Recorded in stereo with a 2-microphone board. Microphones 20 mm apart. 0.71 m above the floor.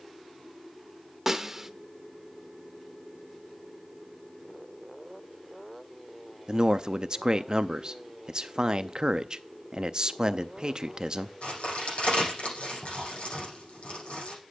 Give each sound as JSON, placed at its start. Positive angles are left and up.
{"t": 1.3, "sound": "a snare drum", "side_deg": -15, "distance_m": 0.7}
{"t": 6.5, "sound": "a man speaking", "side_deg": -40, "distance_m": 0.6}
{"t": 11.4, "sound": "a crack", "side_deg": 85, "distance_m": 8.0}